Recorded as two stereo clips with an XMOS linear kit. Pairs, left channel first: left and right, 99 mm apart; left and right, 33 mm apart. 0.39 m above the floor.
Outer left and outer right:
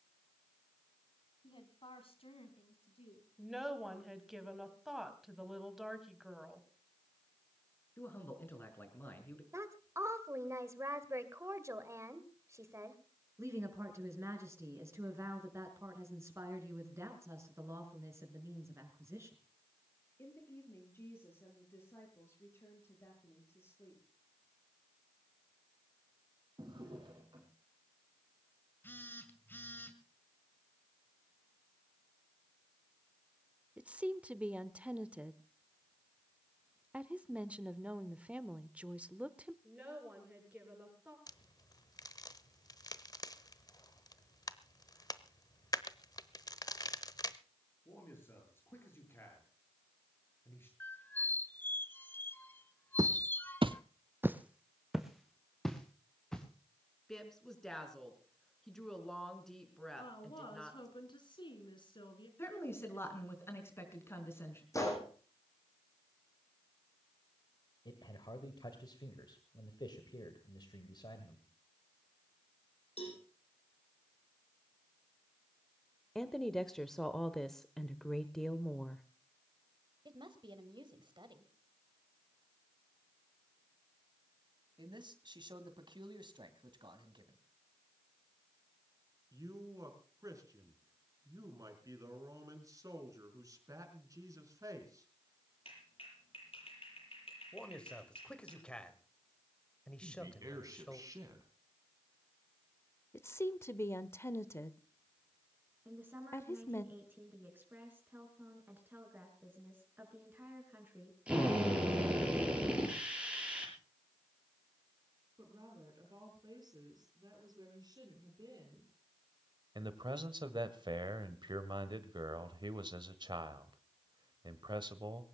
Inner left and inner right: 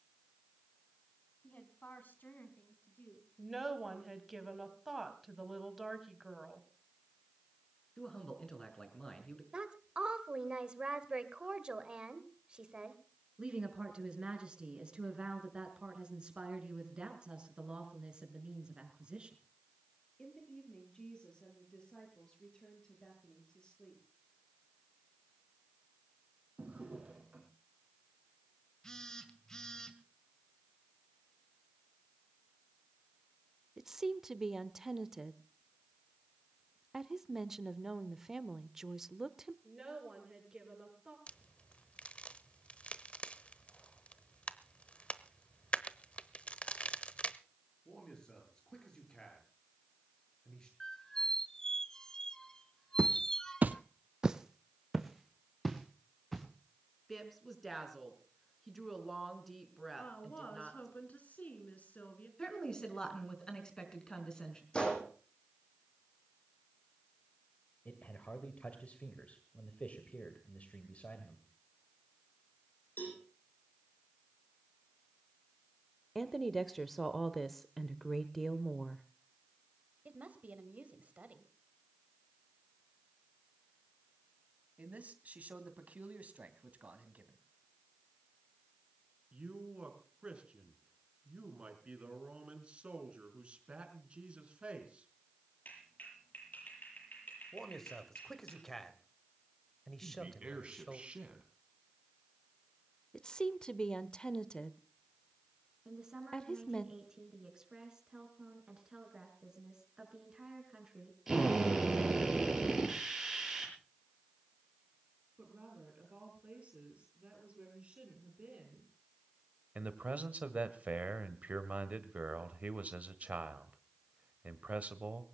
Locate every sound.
1.4 s a woman speaking: 55° left (ahead or behind), 3 m; by 3.3 s 70° left (ahead or behind), 4.5 m
3.4 s a woman speaking: 5° right (ahead or behind), 3 m
8.0 s a man speaking: 20° left (ahead or behind), 4 m
9.5 s a woman speaking: 30° right (ahead or behind), 1.9 m
13.4 s a woman speaking: 30° right (ahead or behind), 5 m
20.2 s a woman speaking: 25° left (ahead or behind), 8 m
26.6 s a drawer: 45° right (ahead or behind), 6 m
28.8 s a phone buzzing: 20° left (ahead or behind), 2 m
33.8 s a woman speaking: 15° right (ahead or behind), 0.8 m
39.6 s a woman speaking: 10° right (ahead or behind), 7.5 m
41.3 s a crack: 40° left (ahead or behind), 0.9 m
47.9 s a man speaking: 25° left (ahead or behind), 8 m
50.8 s a squeak: 20° left (ahead or behind), 0.7 m
53.0 s footsteps: 45° right (ahead or behind), 1.1 m; by 56.5 s 5° left (ahead or behind), 3.5 m
57.1 s a woman speaking: 5° left (ahead or behind), 4.5 m
60.0 s a woman speaking: 50° left (ahead or behind), 4 m
62.4 s a woman speaking: 25° left (ahead or behind), 4.5 m
64.7 s a gunshot: 30° left (ahead or behind), 4.5 m
67.8 s a man speaking: 45° left (ahead or behind), 2 m
73.0 s a cowbell: 85° left, 9 m
76.2 s a woman speaking: 5° left (ahead or behind), 1.0 m
80.0 s a woman speaking: 50° right (ahead or behind), 2 m
84.8 s a man speaking: 50° right (ahead or behind), 2 m
89.3 s a man speaking: 35° right (ahead or behind), 4 m
95.7 s a clap: 70° left (ahead or behind), 9 m
97.5 s a man speaking: 10° left (ahead or behind), 2 m
100.0 s a man speaking: 35° right (ahead or behind), 3.5 m
103.1 s a woman speaking: 25° left (ahead or behind), 0.9 m
105.8 s a woman speaking: 20° right (ahead or behind), 5 m
111.3 s a drill: 10° right (ahead or behind), 9 m
115.4 s a woman speaking: 40° right (ahead or behind), 10 m
119.8 s a man speaking: 50° right (ahead or behind), 1.5 m